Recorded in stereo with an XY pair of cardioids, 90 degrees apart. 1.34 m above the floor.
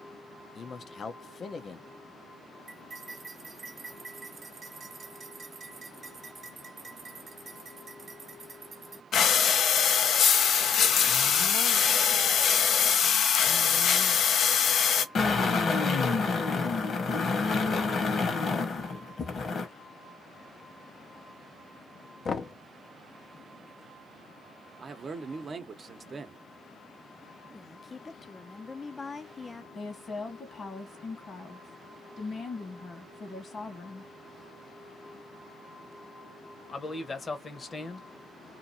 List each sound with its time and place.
0.6 s a man speaking: 45° left, 0.6 m
2.7 s cutlery clinking: 45° right, 1.2 m
9.1 s breathing: 70° left, 0.6 m
15.2 s a drill: 50° left, 1.3 m
22.2 s knocking: 45° left, 0.6 m
24.8 s a man speaking: 45° right, 0.8 m
27.5 s a woman speaking: 30° left, 0.6 m
29.7 s a woman speaking: 45° left, 1.3 m
36.7 s a man speaking: 30° left, 1.0 m